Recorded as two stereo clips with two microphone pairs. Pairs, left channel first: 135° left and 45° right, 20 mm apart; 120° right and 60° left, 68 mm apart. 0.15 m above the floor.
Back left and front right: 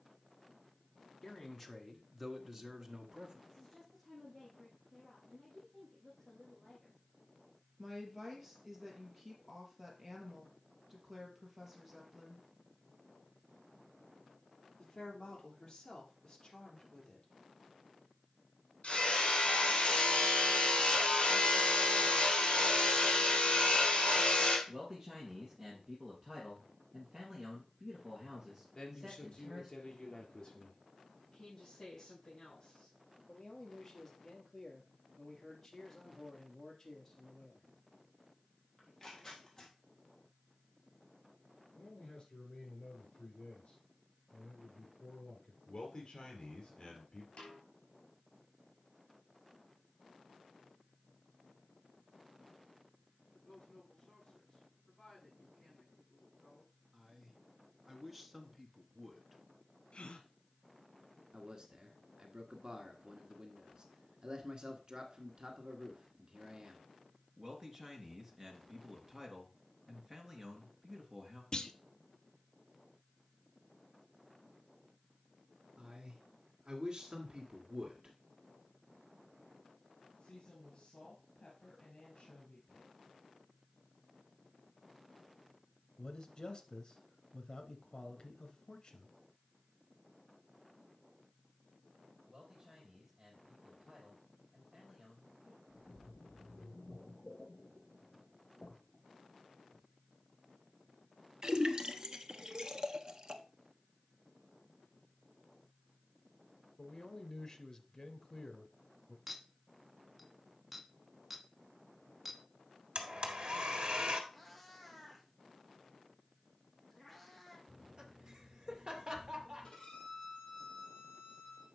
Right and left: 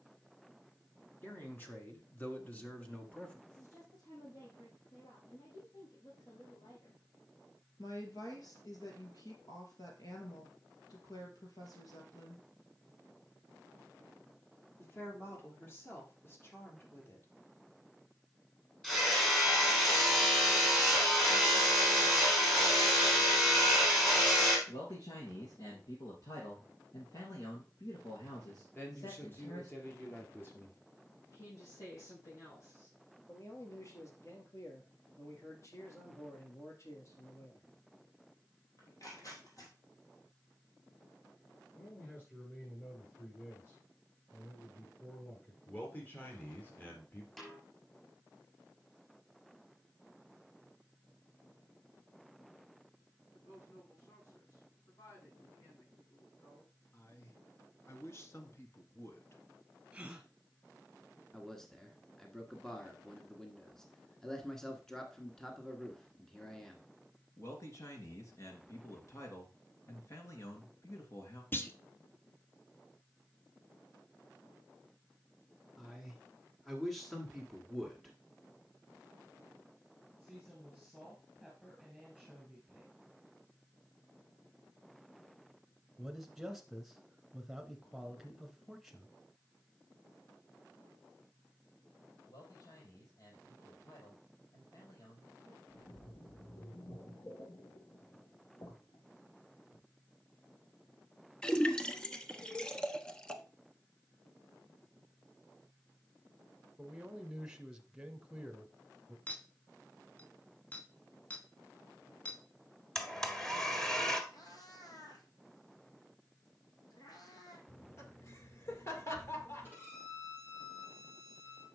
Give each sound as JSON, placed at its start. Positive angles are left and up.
{"t": 1.2, "sound": "a man speaking", "azimuth_deg": -155, "distance_m": 1.8}
{"t": 3.5, "sound": "a woman speaking", "azimuth_deg": -140, "distance_m": 4.5}
{"t": 7.8, "sound": "a woman speaking", "azimuth_deg": -120, "distance_m": 3.0}
{"t": 14.8, "sound": "a woman speaking", "azimuth_deg": -170, "distance_m": 3.5}
{"t": 18.8, "sound": "hammering", "azimuth_deg": 160, "distance_m": 3.5}
{"t": 24.7, "sound": "a man speaking", "azimuth_deg": -120, "distance_m": 3.0}
{"t": 28.8, "sound": "a man speaking", "azimuth_deg": -170, "distance_m": 3.0}
{"t": 31.2, "sound": "a woman speaking", "azimuth_deg": -155, "distance_m": 6.0}
{"t": 33.3, "sound": "a man speaking", "azimuth_deg": -155, "distance_m": 3.0}
{"t": 38.8, "sound": "tearing paper", "azimuth_deg": -150, "distance_m": 3.0}
{"t": 41.8, "sound": "a man speaking", "azimuth_deg": 180, "distance_m": 5.0}
{"t": 45.7, "sound": "a man speaking", "azimuth_deg": 180, "distance_m": 3.0}
{"t": 47.4, "sound": "a snare drum", "azimuth_deg": 155, "distance_m": 4.5}
{"t": 53.3, "sound": "a woman speaking", "azimuth_deg": -155, "distance_m": 7.5}
{"t": 56.9, "sound": "a man speaking", "azimuth_deg": -120, "distance_m": 1.6}
{"t": 59.9, "sound": "a gasp", "azimuth_deg": 135, "distance_m": 1.4}
{"t": 61.3, "sound": "a man speaking", "azimuth_deg": -40, "distance_m": 1.5}
{"t": 67.4, "sound": "a man speaking", "azimuth_deg": -105, "distance_m": 2.5}
{"t": 71.5, "sound": "a clunk", "azimuth_deg": -175, "distance_m": 0.8}
{"t": 75.8, "sound": "a man speaking", "azimuth_deg": -40, "distance_m": 1.7}
{"t": 80.2, "sound": "a woman speaking", "azimuth_deg": 160, "distance_m": 3.0}
{"t": 86.0, "sound": "a man speaking", "azimuth_deg": 145, "distance_m": 1.5}
{"t": 92.3, "sound": "a man speaking", "azimuth_deg": -100, "distance_m": 5.0}
{"t": 95.7, "sound": "a splash", "azimuth_deg": -155, "distance_m": 4.5}
{"t": 101.4, "sound": "a splash", "azimuth_deg": -55, "distance_m": 0.7}
{"t": 106.8, "sound": "a man speaking", "azimuth_deg": 125, "distance_m": 1.1}
{"t": 109.3, "sound": "a clink", "azimuth_deg": -115, "distance_m": 0.9}
{"t": 113.0, "sound": "a blender", "azimuth_deg": -40, "distance_m": 1.6}
{"t": 114.3, "sound": "a cat meowing", "azimuth_deg": -140, "distance_m": 1.9}
{"t": 117.7, "sound": "laughter", "azimuth_deg": -85, "distance_m": 2.5}
{"t": 119.6, "sound": "a violin", "azimuth_deg": -175, "distance_m": 6.0}